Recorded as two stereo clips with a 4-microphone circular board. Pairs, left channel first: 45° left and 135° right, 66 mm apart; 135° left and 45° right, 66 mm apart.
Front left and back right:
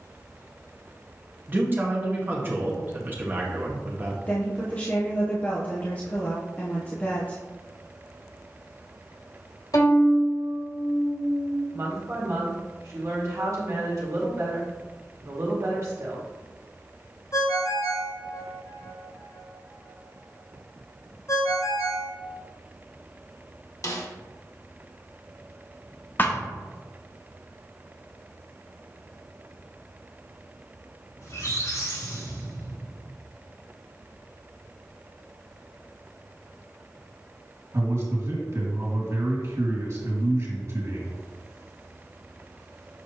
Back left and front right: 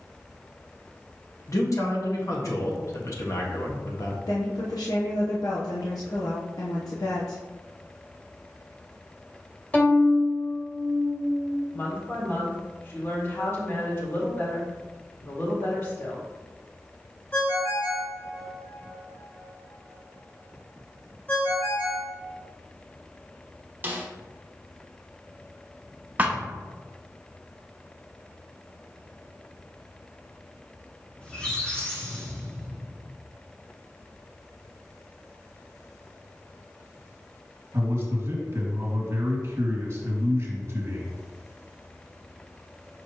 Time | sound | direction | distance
1.5 | a man speaking | 165° left | 1.5 m
4.3 | a woman speaking | 110° left | 0.9 m
9.7 | a violin | 65° left | 2.5 m
11.7 | a woman speaking | 175° right | 2 m
17.3 | a ringtone | 70° left | 2 m
23.8 | a snare drum | 15° left | 1.0 m
26.2 | a thud | 5° left | 0.9 m
31.2 | a squeak | 65° left | 1.5 m
37.7 | a man speaking | 90° right | 1.9 m